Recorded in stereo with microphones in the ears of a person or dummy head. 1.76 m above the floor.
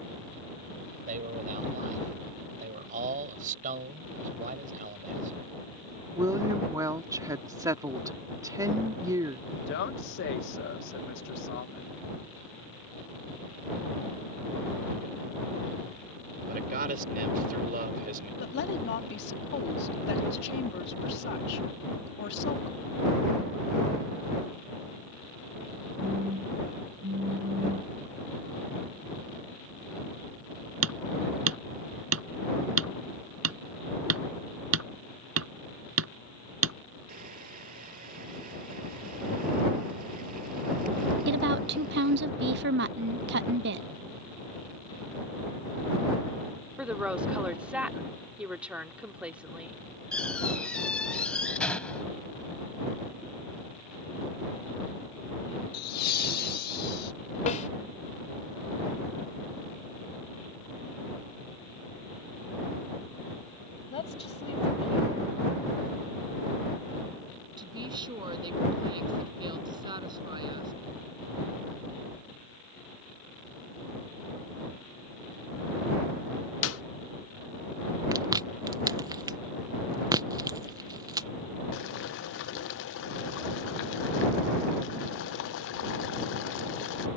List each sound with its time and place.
1.1 s a man speaking: 50° right (ahead or behind)
6.2 s a woman speaking: 15° right (ahead or behind)
9.5 s a woman speaking: 65° left (ahead or behind)
16.5 s a man speaking: 55° right (ahead or behind)
18.4 s a woman speaking: 65° left (ahead or behind)
26.0 s a phone buzzing: 55° right (ahead or behind)
30.8 s hammering: 80° right
37.1 s crushing: 45° right (ahead or behind)
41.3 s a woman speaking: 70° right (ahead or behind)
46.8 s a woman speaking: 5° right (ahead or behind)
50.1 s a door slam: 5° left (ahead or behind)
55.7 s laughter: 55° left (ahead or behind)
57.5 s a snare drum: 40° left (ahead or behind)
63.9 s a woman speaking: 35° left (ahead or behind)
67.6 s a woman speaking: 30° right (ahead or behind)
76.6 s a clap: 75° left (ahead or behind)
78.1 s chewing: 20° right (ahead or behind)
81.7 s boiling: 70° left (ahead or behind)